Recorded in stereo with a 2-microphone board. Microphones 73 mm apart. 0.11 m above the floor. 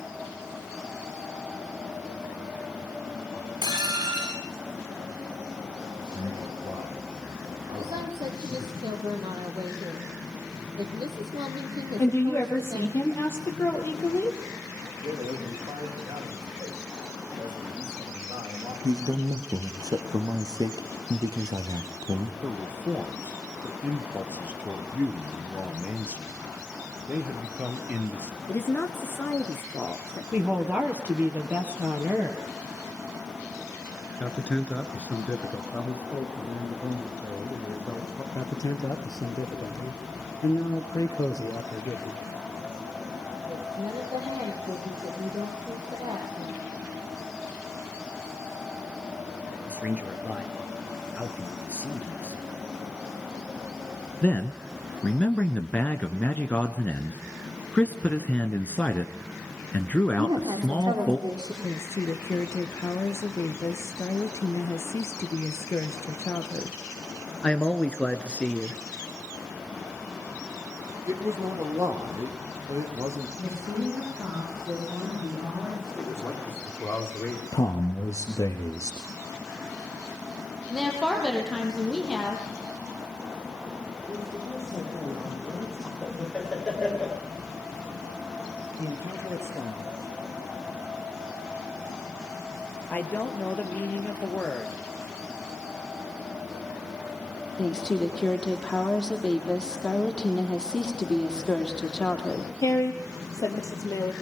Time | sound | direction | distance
3.6 | dishes clattering | 75° right (ahead or behind) | 7 m
6.0 | a man speaking | 70° right (ahead or behind) | 9 m
7.8 | a woman speaking | 70° right (ahead or behind) | 4 m
12.0 | a woman speaking | 35° left (ahead or behind) | 3.5 m
15.0 | a man speaking | 80° right | 8 m
18.8 | a man speaking | 60° right (ahead or behind) | 2.5 m
22.4 | a man speaking | 20° right (ahead or behind) | 2 m
28.5 | a woman speaking | 30° left (ahead or behind) | 1.4 m
30.3 | a woman speaking | 25° right (ahead or behind) | 3 m
34.2 | a man speaking | 15° left (ahead or behind) | 1.6 m
35.7 | a man speaking | 20° left (ahead or behind) | 5 m
38.4 | a man speaking | 50° left (ahead or behind) | 2.5 m
43.5 | a woman speaking | 75° right (ahead or behind) | 4.5 m
49.7 | a man speaking | 20° right (ahead or behind) | 2.5 m
54.2 | a man speaking | 20° left (ahead or behind) | 1.2 m
60.2 | a woman speaking | 70° right (ahead or behind) | 6.5 m
61.6 | a woman speaking | 40° left (ahead or behind) | 1.7 m
67.4 | a man speaking | 15° left (ahead or behind) | 1.4 m
71.1 | a man speaking | 45° right (ahead or behind) | 3.5 m
73.4 | a woman speaking | 30° right (ahead or behind) | 9.5 m
76.0 | a man speaking | 30° left (ahead or behind) | 6.5 m
77.5 | a man speaking | 50° left (ahead or behind) | 1.6 m
80.7 | a woman speaking | centre (ahead or behind) | 4 m
84.1 | a woman speaking | 35° right (ahead or behind) | 7 m
86.0 | laughter | 10° left (ahead or behind) | 3 m
88.8 | a man speaking | 40° right (ahead or behind) | 2.5 m
92.9 | a woman speaking | 25° left (ahead or behind) | 2 m
97.6 | a woman speaking | 10° left (ahead or behind) | 3.5 m
102.6 | a woman speaking | 45° left (ahead or behind) | 3 m